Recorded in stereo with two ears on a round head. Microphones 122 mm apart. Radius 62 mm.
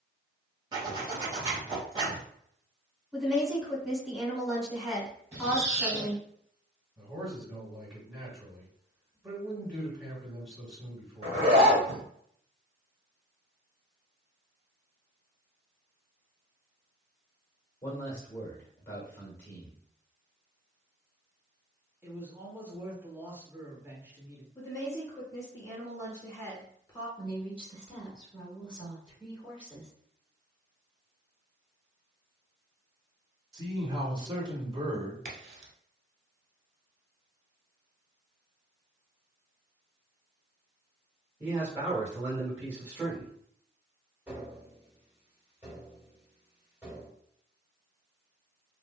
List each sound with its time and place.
0.7 s a zipper: 30° right (ahead or behind), 1.0 m
3.1 s a woman speaking: centre (ahead or behind), 1.1 m
5.3 s a squeak: 25° right (ahead or behind), 1.5 m
7.0 s a man speaking: 5° right (ahead or behind), 1.8 m
11.2 s a zipper: 55° right (ahead or behind), 1.6 m
17.8 s a man speaking: 20° left (ahead or behind), 1.3 m
22.0 s a man speaking: 15° right (ahead or behind), 0.8 m
24.6 s a woman speaking: 20° left (ahead or behind), 1.3 m
27.2 s a woman speaking: 10° left (ahead or behind), 1.5 m
33.5 s a man speaking: 30° right (ahead or behind), 1.2 m
35.2 s a crack: 80° right, 1.1 m
41.4 s a man speaking: 15° right (ahead or behind), 1.5 m
44.3 s tapping: 10° right (ahead or behind), 1.8 m